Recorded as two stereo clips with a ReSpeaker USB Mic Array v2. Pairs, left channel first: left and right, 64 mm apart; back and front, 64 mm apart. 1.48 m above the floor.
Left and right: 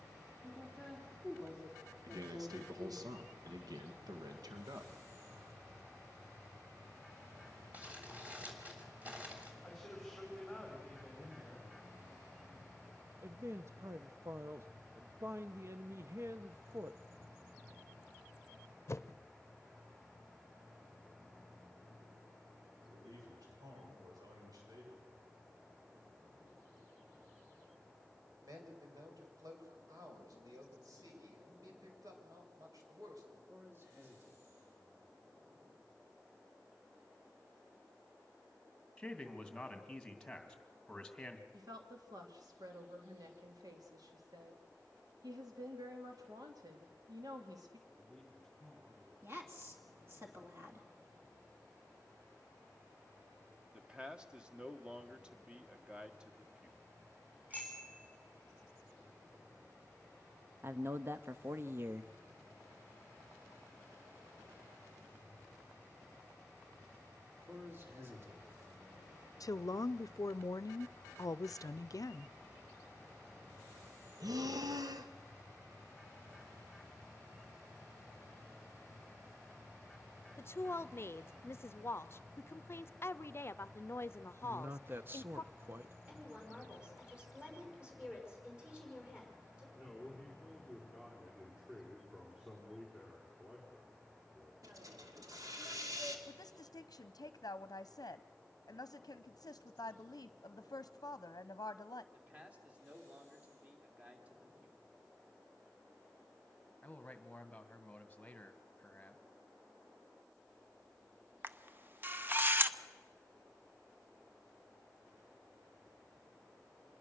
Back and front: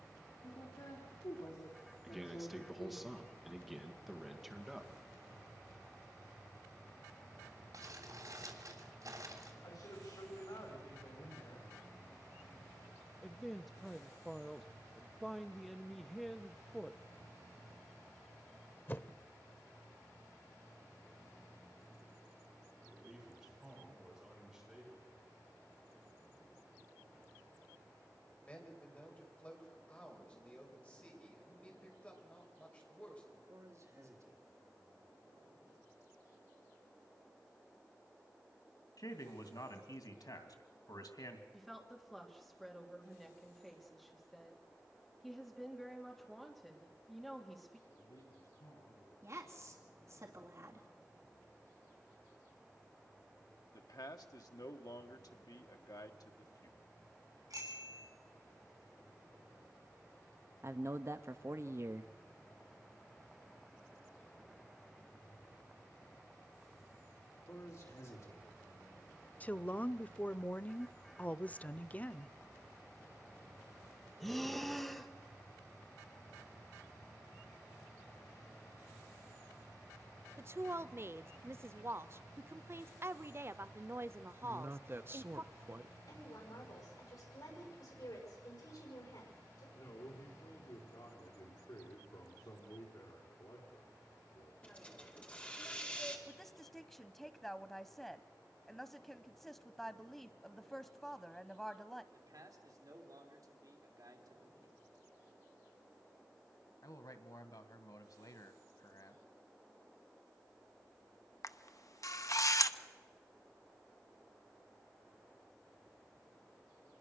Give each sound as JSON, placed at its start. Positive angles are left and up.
{"t": 0.4, "sound": "a woman speaking", "azimuth_deg": -160, "distance_m": 3.0}
{"t": 2.0, "sound": "a man speaking", "azimuth_deg": -90, "distance_m": 2.0}
{"t": 7.7, "sound": "crumpling", "azimuth_deg": -25, "distance_m": 3.5}
{"t": 9.6, "sound": "a man speaking", "azimuth_deg": 180, "distance_m": 4.5}
{"t": 13.2, "sound": "a man speaking", "azimuth_deg": -95, "distance_m": 0.5}
{"t": 18.9, "sound": "a whoosh", "azimuth_deg": 125, "distance_m": 0.7}
{"t": 22.8, "sound": "a man speaking", "azimuth_deg": -85, "distance_m": 8.5}
{"t": 28.4, "sound": "a man speaking", "azimuth_deg": -115, "distance_m": 5.5}
{"t": 33.5, "sound": "a man speaking", "azimuth_deg": -40, "distance_m": 3.5}
{"t": 39.0, "sound": "a man speaking", "azimuth_deg": 170, "distance_m": 2.5}
{"t": 41.5, "sound": "a woman speaking", "azimuth_deg": -95, "distance_m": 3.0}
{"t": 47.9, "sound": "a man speaking", "azimuth_deg": 175, "distance_m": 9.5}
{"t": 49.2, "sound": "a woman speaking", "azimuth_deg": -40, "distance_m": 2.5}
{"t": 53.7, "sound": "a man speaking", "azimuth_deg": -165, "distance_m": 1.6}
{"t": 57.5, "sound": "a bicycle bell", "azimuth_deg": -25, "distance_m": 7.0}
{"t": 60.6, "sound": "a man speaking", "azimuth_deg": -40, "distance_m": 0.7}
{"t": 67.5, "sound": "a man speaking", "azimuth_deg": -145, "distance_m": 4.0}
{"t": 69.4, "sound": "a woman speaking", "azimuth_deg": 110, "distance_m": 0.5}
{"t": 74.2, "sound": "breathing", "azimuth_deg": -95, "distance_m": 1.1}
{"t": 80.4, "sound": "a woman speaking", "azimuth_deg": 45, "distance_m": 0.6}
{"t": 84.4, "sound": "a man speaking", "azimuth_deg": -45, "distance_m": 0.7}
{"t": 86.1, "sound": "a woman speaking", "azimuth_deg": -165, "distance_m": 6.0}
{"t": 89.8, "sound": "a man speaking", "azimuth_deg": -165, "distance_m": 3.5}
{"t": 94.6, "sound": "a hiss", "azimuth_deg": -110, "distance_m": 2.5}
{"t": 96.3, "sound": "a woman speaking", "azimuth_deg": 95, "distance_m": 0.7}
{"t": 102.1, "sound": "a man speaking", "azimuth_deg": -20, "distance_m": 3.0}
{"t": 106.8, "sound": "a man speaking", "azimuth_deg": 155, "distance_m": 1.6}
{"t": 111.4, "sound": "a camera shutter", "azimuth_deg": -150, "distance_m": 0.8}